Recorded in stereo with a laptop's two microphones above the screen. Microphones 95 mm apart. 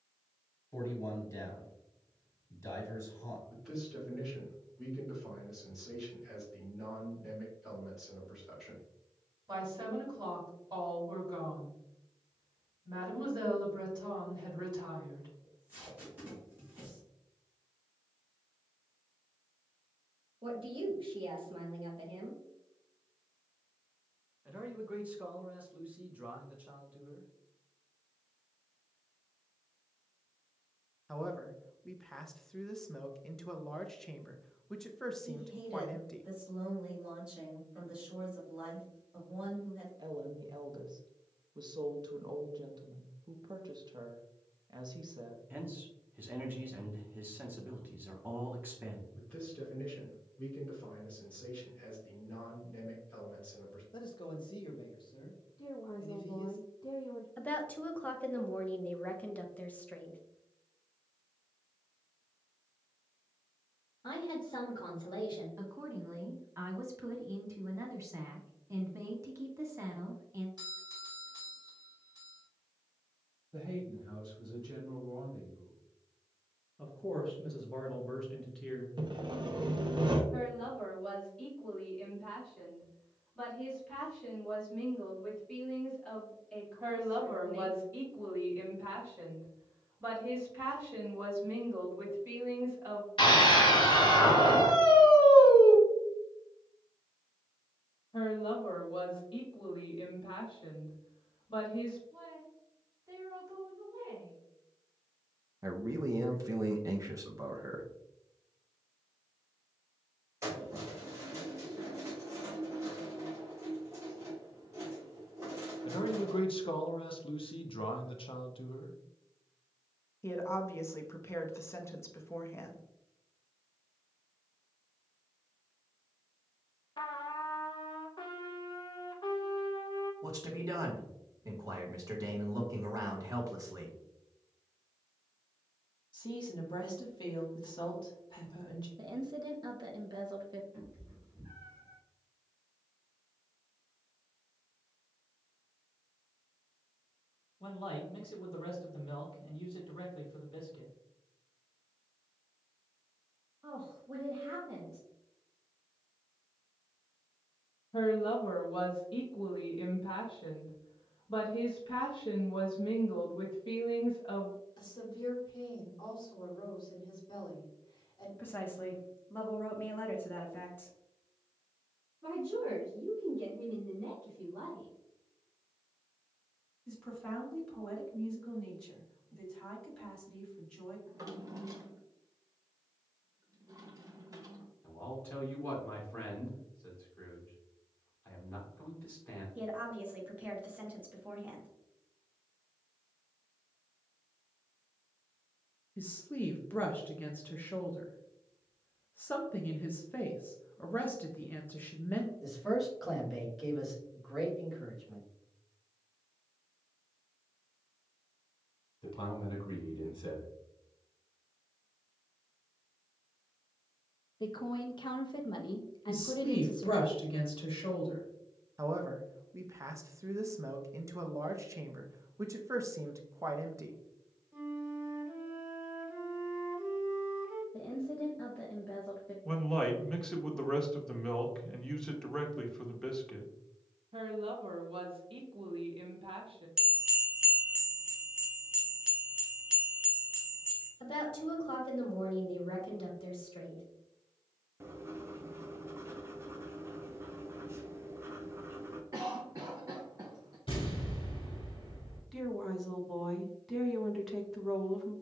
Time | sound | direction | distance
0.7 | a man speaking | 35° left (ahead or behind) | 1.5 m
3.5 | a man speaking | centre (ahead or behind) | 2.5 m
9.5 | a woman speaking | 50° right (ahead or behind) | 2.5 m
15.4 | tape being pulled | 20° right (ahead or behind) | 2 m
20.4 | a woman speaking | 65° right (ahead or behind) | 1.3 m
24.4 | a man speaking | 15° right (ahead or behind) | 0.7 m
31.1 | a man speaking | 5° left (ahead or behind) | 0.6 m
35.2 | a woman speaking | 10° right (ahead or behind) | 2 m
40.0 | a woman speaking | 50° right (ahead or behind) | 0.8 m
45.5 | a man speaking | 20° right (ahead or behind) | 0.9 m
49.1 | a man speaking | 15° left (ahead or behind) | 2 m
53.9 | a man speaking | 55° left (ahead or behind) | 0.8 m
55.6 | a woman speaking | 55° left (ahead or behind) | 0.8 m
57.4 | a woman speaking | 15° left (ahead or behind) | 0.5 m
64.0 | a woman speaking | 55° left (ahead or behind) | 1.5 m
65.6 | a woman speaking | 30° right (ahead or behind) | 1.4 m
70.6 | a doorbell | 45° right (ahead or behind) | 1.5 m
73.5 | a man speaking | 50° right (ahead or behind) | 2.5 m
76.8 | a man speaking | 5° left (ahead or behind) | 0.7 m
79.0 | sawing | 55° right (ahead or behind) | 0.6 m
80.3 | a woman speaking | 10° left (ahead or behind) | 1.9 m
86.8 | a woman speaking | 30° right (ahead or behind) | 1.6 m
93.2 | a scream | 60° left (ahead or behind) | 1.8 m
98.1 | a woman speaking | 65° left (ahead or behind) | 1.5 m
102.1 | a woman speaking | 40° right (ahead or behind) | 1.2 m
105.6 | a man speaking | 35° right (ahead or behind) | 0.6 m
110.4 | keys jangling | 30° right (ahead or behind) | 1.6 m
115.8 | a man speaking | 70° left (ahead or behind) | 0.6 m
120.2 | a woman speaking | 30° left (ahead or behind) | 0.7 m
127.0 | a trumpet | 55° left (ahead or behind) | 0.6 m
130.2 | a man speaking | 40° right (ahead or behind) | 1.4 m
136.1 | a woman speaking | 55° left (ahead or behind) | 1.2 m
139.0 | a woman speaking | 50° right (ahead or behind) | 0.7 m
140.7 | a cat meowing | 30° right (ahead or behind) | 2 m
147.6 | a man speaking | 75° left (ahead or behind) | 1.7 m
153.6 | a woman speaking | 30° right (ahead or behind) | 0.8 m
157.9 | a woman speaking | 60° left (ahead or behind) | 0.9 m
164.8 | a woman speaking | 55° left (ahead or behind) | 1.6 m
168.4 | a woman speaking | 20° left (ahead or behind) | 0.8 m
172.2 | a woman speaking | 30° right (ahead or behind) | 1.9 m
176.9 | a woman speaking | 10° left (ahead or behind) | 1.6 m
181.1 | a drawer | 35° right (ahead or behind) | 0.7 m
184.8 | a man speaking | 15° left (ahead or behind) | 1.9 m
189.6 | a woman speaking | 15° right (ahead or behind) | 1.0 m
196.0 | a woman speaking | 20° left (ahead or behind) | 0.5 m
202.4 | a man speaking | centre (ahead or behind) | 1.2 m
209.0 | a man speaking | 70° left (ahead or behind) | 1.9 m
214.4 | a woman speaking | 55° left (ahead or behind) | 0.7 m
216.1 | a woman speaking | 75° left (ahead or behind) | 1.7 m
218.8 | a man speaking | 35° right (ahead or behind) | 0.7 m
224.5 | a flute | 20° right (ahead or behind) | 1.4 m
227.7 | a woman speaking | 15° left (ahead or behind) | 0.6 m
229.4 | a man speaking | 5° left (ahead or behind) | 1.1 m
234.1 | a woman speaking | 75° right (ahead or behind) | 0.9 m
236.8 | a bell | 10° right (ahead or behind) | 0.9 m
241.0 | a woman speaking | 70° left (ahead or behind) | 1.7 m
244.8 | writing | 25° right (ahead or behind) | 0.5 m
249.1 | a cough | 35° right (ahead or behind) | 0.5 m
250.7 | an explosion | 75° left (ahead or behind) | 1.7 m
252.3 | a woman speaking | centre (ahead or behind) | 0.7 m